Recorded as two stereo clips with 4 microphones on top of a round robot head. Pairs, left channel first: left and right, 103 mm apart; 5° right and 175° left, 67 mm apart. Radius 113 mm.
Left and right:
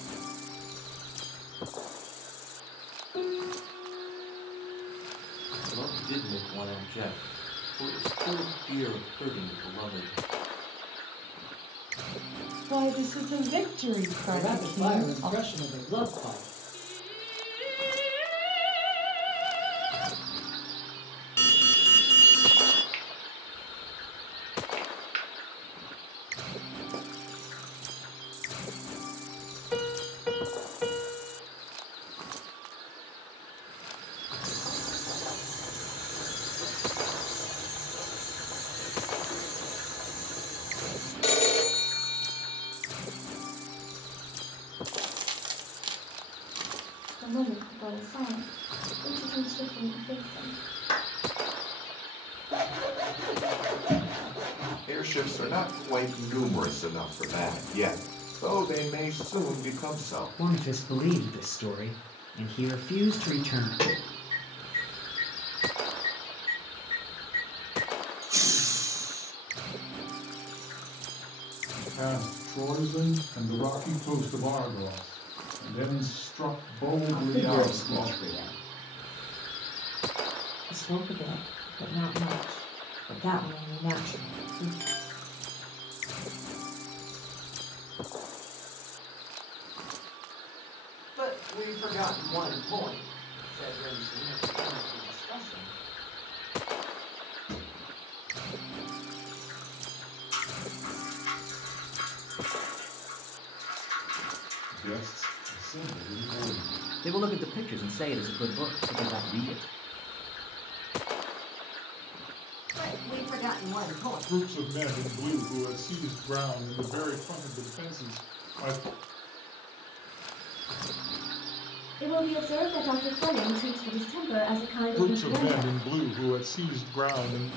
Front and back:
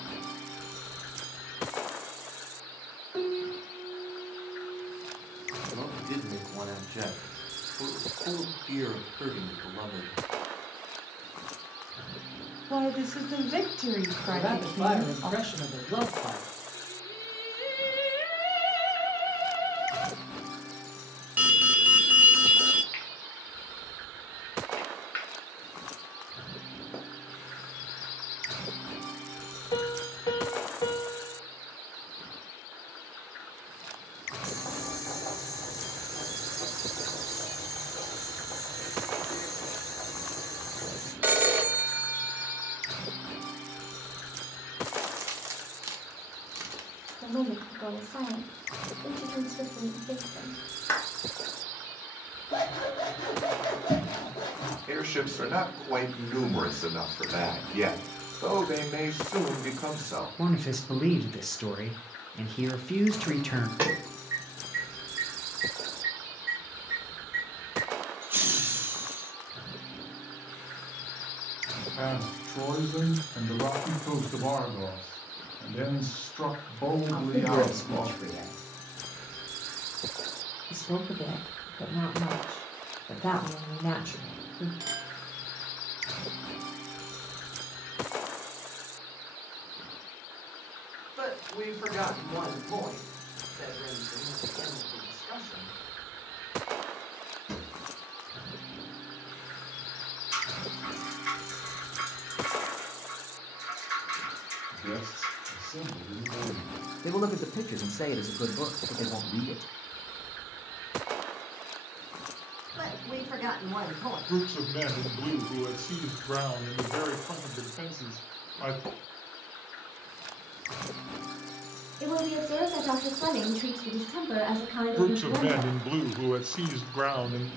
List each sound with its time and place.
3.1 s a piano: 105° left, 0.7 m
5.7 s a man speaking: 130° left, 1.1 m
12.7 s a woman speaking: 105° right, 0.8 m
14.3 s a man speaking: 85° left, 1.5 m
16.7 s singing: 20° left, 0.9 m
21.4 s an alarm: 130° left, 0.6 m
22.9 s cutlery clinking: 70° right, 0.5 m
26.9 s a splash: 85° right, 0.6 m
29.7 s a piano: straight ahead, 0.5 m
34.4 s boiling: 30° left, 1.2 m
41.2 s a phone ringing: 110° left, 0.7 m
44.9 s a crack: 135° right, 0.6 m
47.2 s a woman speaking: 95° left, 2.5 m
50.9 s a clap: 55° left, 1.3 m
52.5 s scissors: 25° right, 0.5 m
54.9 s a man speaking: 110° left, 2 m
60.4 s a man speaking: 80° left, 0.6 m
63.8 s an alarm: 115° left, 1.4 m
68.2 s laughter: 140° right, 0.8 m
71.8 s a man speaking: 65° left, 1.5 m
77.1 s a man speaking: 75° left, 3 m
80.7 s a woman speaking: 60° left, 0.7 m
84.8 s a clink: 155° left, 0.9 m
91.2 s a woman speaking: 85° left, 3 m
97.5 s a drawer: 85° left, 1.4 m
100.3 s a rattle: 95° left, 3.5 m
104.7 s a man speaking: 105° left, 1.3 m
107.0 s a man speaking: 15° left, 0.6 m
112.8 s a woman speaking: 130° left, 1.9 m
114.3 s a man speaking: 65° left, 1.3 m
118.8 s a splash: 120° left, 2.5 m
122.0 s a woman speaking: 90° left, 1.8 m
125.0 s a man speaking: 105° left, 0.6 m